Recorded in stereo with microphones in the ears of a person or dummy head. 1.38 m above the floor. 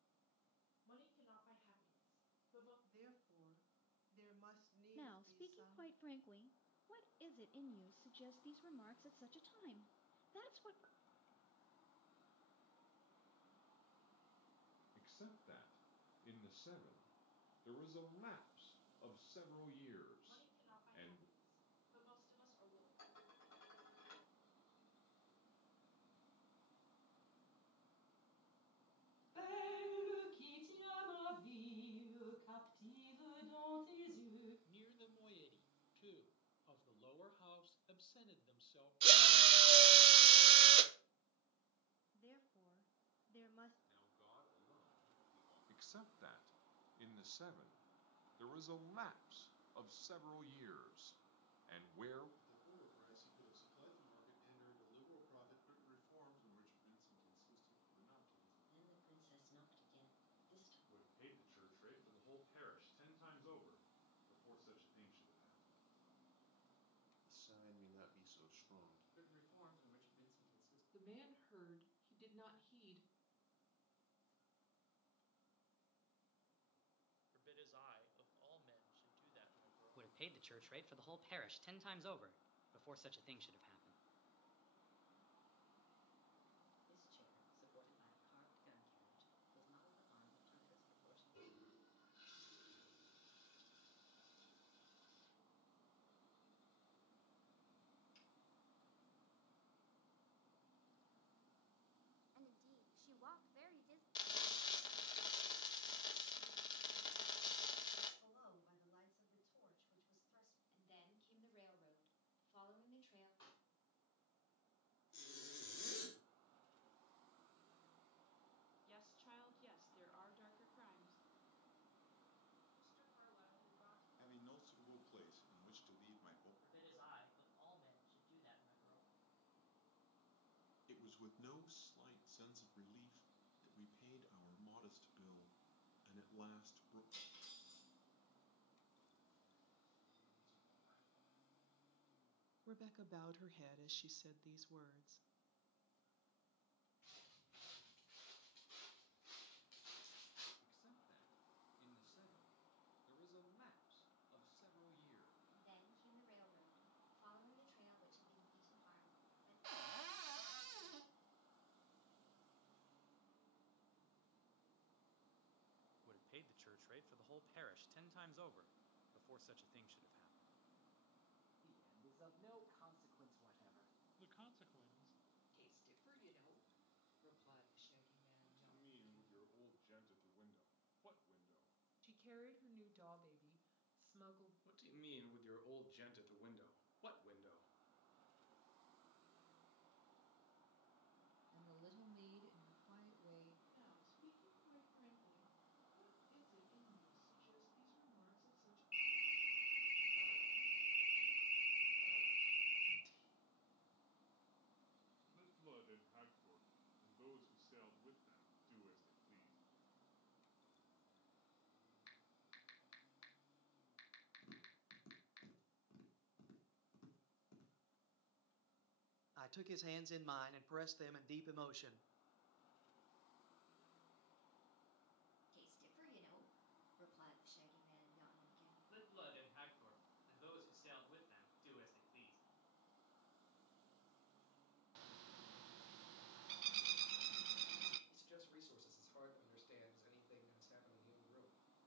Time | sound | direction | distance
0.8 | a woman speaking | 45° left (ahead or behind) | 1.5 m
2.8 | a woman speaking | 45° right (ahead or behind) | 2 m
5.0 | a woman speaking | 10° left (ahead or behind) | 0.8 m
10.8 | a clink | 15° right (ahead or behind) | 2.0 m
14.9 | a man speaking | 50° left (ahead or behind) | 1.1 m
20.2 | a woman speaking | 85° left | 6.5 m
23.0 | dishes clattering | 80° left | 4.5 m
29.4 | dripping | 25° left (ahead or behind) | 2.5 m
34.6 | a man speaking | 30° left (ahead or behind) | 1.5 m
39.0 | a drill | 25° right (ahead or behind) | 0.6 m
42.1 | a woman speaking | 10° left (ahead or behind) | 1.5 m
43.9 | a man speaking | 65° left (ahead or behind) | 4.5 m
45.7 | a man speaking | 70° right (ahead or behind) | 0.9 m
52.4 | a man speaking | 90° left | 4.5 m
55.7 | a man speaking | 85° left | 6 m
58.7 | a woman speaking | 85° left | 5 m
60.9 | a man speaking | 75° left (ahead or behind) | 2 m
67.3 | a man speaking | 40° right (ahead or behind) | 1.4 m
69.2 | a man speaking | 75° left (ahead or behind) | 3.5 m
70.9 | a woman speaking | 5° left (ahead or behind) | 3.5 m
77.3 | a man speaking | 55° right (ahead or behind) | 1.4 m
80.0 | a man speaking | 5° right (ahead or behind) | 0.7 m
86.9 | a man speaking | 60° left (ahead or behind) | 3 m
91.3 | a toilet flushing | 75° left (ahead or behind) | 5.5 m
98.2 | a finger snap | 90° left | 6 m
102.3 | a woman speaking | 60° right (ahead or behind) | 0.8 m
104.2 | frying | 25° left (ahead or behind) | 1.1 m
108.2 | a woman speaking | 85° left | 7 m
110.7 | a woman speaking | 35° left (ahead or behind) | 4 m
113.4 | a pop | 25° left (ahead or behind) | 4 m
115.1 | a zipper | 80° left | 3 m
118.9 | a woman speaking | 5° left (ahead or behind) | 2 m
122.7 | a woman speaking | 55° left (ahead or behind) | 5.5 m
124.2 | a man speaking | 70° left (ahead or behind) | 1.3 m
126.6 | a man speaking | 85° left | 4 m
130.9 | a man speaking | 65° left (ahead or behind) | 1.6 m
137.1 | cutlery clinking | 65° left (ahead or behind) | 5.5 m
142.7 | a woman speaking | 70° right (ahead or behind) | 0.7 m
147.0 | footsteps | 45° left (ahead or behind) | 5 m
150.6 | a man speaking | 65° left (ahead or behind) | 1.4 m
155.5 | a woman speaking | 75° left (ahead or behind) | 6.5 m
159.6 | a cupboard door | 55° right (ahead or behind) | 1.1 m
166.1 | a man speaking | 55° right (ahead or behind) | 0.6 m
171.6 | a man speaking | 10° right (ahead or behind) | 1.2 m
174.2 | a man speaking | 5° left (ahead or behind) | 1.1 m
175.5 | a woman speaking | 60° left (ahead or behind) | 4 m
178.4 | a man speaking | 20° left (ahead or behind) | 2.0 m
182.0 | a woman speaking | 5° right (ahead or behind) | 2.5 m
184.7 | a man speaking | 55° left (ahead or behind) | 2 m
191.5 | a woman speaking | 80° right | 1.2 m
193.7 | a woman speaking | 75° left (ahead or behind) | 5 m
198.9 | an alarm | 35° left (ahead or behind) | 6.5 m
203.1 | whispering | 55° left (ahead or behind) | 1.6 m
205.3 | a man speaking | 20° right (ahead or behind) | 1.2 m
212.1 | typing on a keyboard | 80° left | 1.9 m
214.4 | tapping | 85° left | 2.5 m
219.4 | a man speaking | 70° right (ahead or behind) | 0.8 m
225.5 | a woman speaking | 50° left (ahead or behind) | 2.5 m
228.9 | a man speaking | 90° left | 3.5 m
234.9 | a bird | 70° right (ahead or behind) | 0.8 m
238.1 | a man speaking | 65° left (ahead or behind) | 4.5 m